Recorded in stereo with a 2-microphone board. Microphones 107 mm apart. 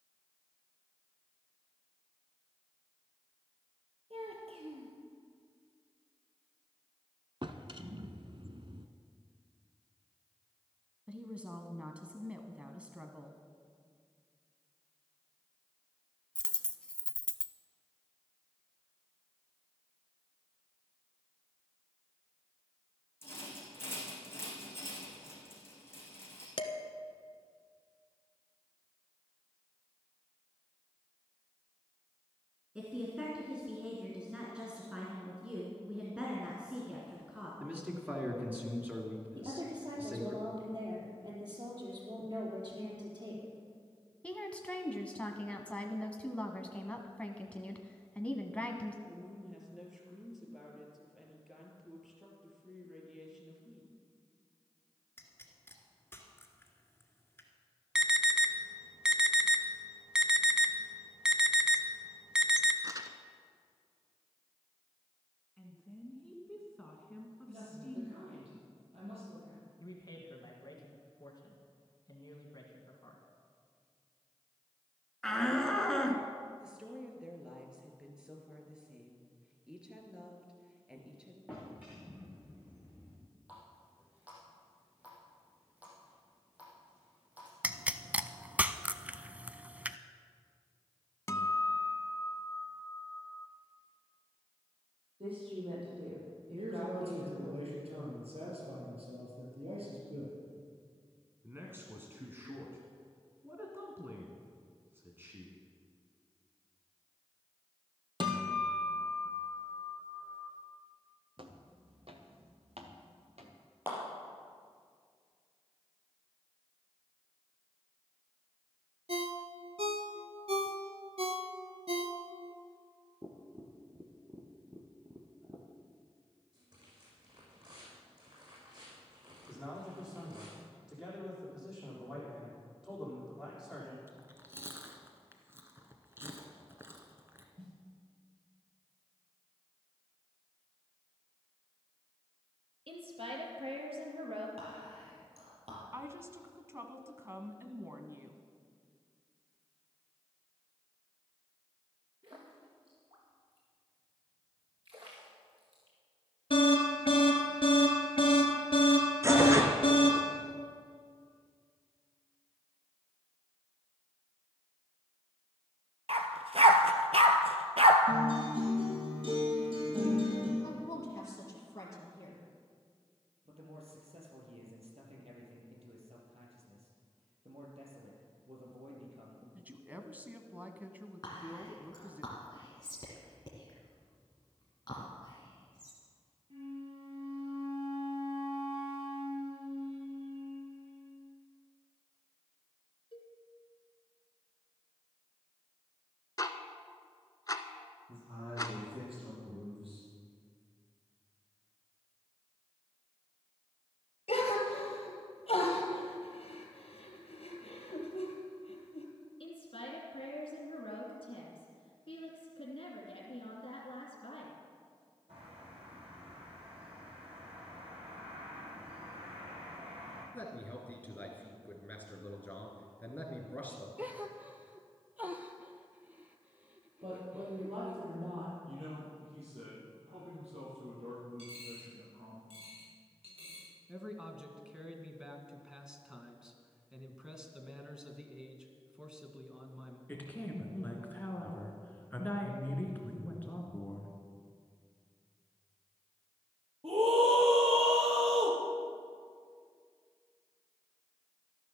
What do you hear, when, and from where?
4.1 s a child speaking: 70° right (ahead or behind), 2.5 m
7.4 s a drawer: 50° right (ahead or behind), 0.9 m
11.1 s a woman speaking: 10° right (ahead or behind), 1.0 m
16.4 s a dropped coin: 10° left (ahead or behind), 0.6 m
23.2 s a rattle: 20° left (ahead or behind), 3.5 m
26.6 s dishes clattering: 60° left (ahead or behind), 1.3 m
32.8 s a woman speaking: 10° right (ahead or behind), 2.5 m
37.6 s a man speaking: 15° right (ahead or behind), 2.5 m
39.4 s a woman speaking: 40° right (ahead or behind), 4.5 m
44.2 s a woman speaking: 10° left (ahead or behind), 1.0 m
49.0 s a woman speaking: 5° right (ahead or behind), 4 m
55.2 s a pop: 20° left (ahead or behind), 1.9 m
58.0 s an alarm: 10° right (ahead or behind), 0.9 m
62.8 s crumpling: 30° right (ahead or behind), 0.8 m
65.6 s a woman speaking: 5° left (ahead or behind), 1.8 m
67.5 s a woman speaking: 70° right (ahead or behind), 6.5 m
69.8 s a man speaking: 35° left (ahead or behind), 1.9 m
75.2 s a shout: 5° left (ahead or behind), 1.9 m
76.6 s a woman speaking: 10° right (ahead or behind), 3 m
81.5 s a drawer: 15° right (ahead or behind), 6.5 m
83.5 s a running tap: 15° right (ahead or behind), 5 m
87.6 s a pop: 15° right (ahead or behind), 0.5 m
91.3 s a guitar: 30° left (ahead or behind), 0.9 m
95.2 s a woman speaking: 60° right (ahead or behind), 7 m
96.5 s a man speaking: 70° right (ahead or behind), 4 m
101.4 s a man speaking: 20° right (ahead or behind), 1.8 m
108.2 s a guitar: 45° right (ahead or behind), 2.0 m
111.4 s footsteps: 55° right (ahead or behind), 2 m; by 113.5 s 75° right (ahead or behind), 3 m
113.9 s a clap: 20° right (ahead or behind), 4.5 m
119.1 s a ringtone: 65° right (ahead or behind), 1.2 m
123.2 s tapping: 20° right (ahead or behind), 2 m
126.5 s tearing paper: 45° right (ahead or behind), 6.5 m
129.5 s a man speaking: 5° right (ahead or behind), 7 m
134.1 s chewing: 20° right (ahead or behind), 1.5 m
137.6 s a snare drum: 55° right (ahead or behind), 3 m
142.9 s a woman speaking: 60° right (ahead or behind), 3 m
144.6 s whispering: 70° right (ahead or behind), 5.5 m
145.9 s a woman speaking: 25° right (ahead or behind), 1.2 m
152.2 s a splash: 50° right (ahead or behind), 4 m
156.5 s an alarm: 60° left (ahead or behind), 2 m
159.2 s tearing paper: 25° right (ahead or behind), 1.5 m
166.1 s a dog barking: 65° right (ahead or behind), 1.2 m
168.1 s a guitar: 50° right (ahead or behind), 4.5 m
170.6 s a woman speaking: 25° left (ahead or behind), 3.5 m
173.4 s a man speaking: 70° right (ahead or behind), 4 m
179.6 s a man speaking: 15° right (ahead or behind), 1.0 m
181.2 s whispering: 40° left (ahead or behind), 2.0 m
186.5 s a flute: 55° right (ahead or behind), 3 m
193.1 s a cowbell: 55° left (ahead or behind), 1.8 m
196.4 s ticking: 35° left (ahead or behind), 0.8 m
198.1 s a man speaking: 60° right (ahead or behind), 7 m
204.3 s a gasp: 70° left (ahead or behind), 2.5 m
209.4 s a woman speaking: 55° left (ahead or behind), 2.5 m
215.3 s a bird: 65° right (ahead or behind), 4.5 m
220.3 s a man speaking: 15° left (ahead or behind), 2.5 m
224.0 s a gasp: 15° right (ahead or behind), 1.2 m
227.0 s a woman speaking: 70° right (ahead or behind), 5.5 m
228.6 s a man speaking: 75° right (ahead or behind), 6 m
231.4 s a dropped coin: 65° right (ahead or behind), 7.5 m
233.9 s a man speaking: 5° right (ahead or behind), 1.9 m
240.1 s a woman speaking: 15° left (ahead or behind), 2.5 m
246.8 s a scream: 65° right (ahead or behind), 4.5 m